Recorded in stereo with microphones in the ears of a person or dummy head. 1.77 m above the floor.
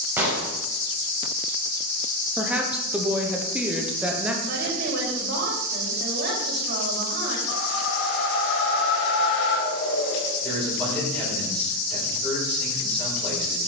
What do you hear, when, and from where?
0.2 s an explosion: 10° right (ahead or behind), 5 m
2.4 s a woman speaking: 10° right (ahead or behind), 1.3 m
4.5 s a woman speaking: 55° right (ahead or behind), 4.5 m
7.5 s a whoosh: 70° left (ahead or behind), 3.5 m
10.4 s a man speaking: 5° left (ahead or behind), 5.5 m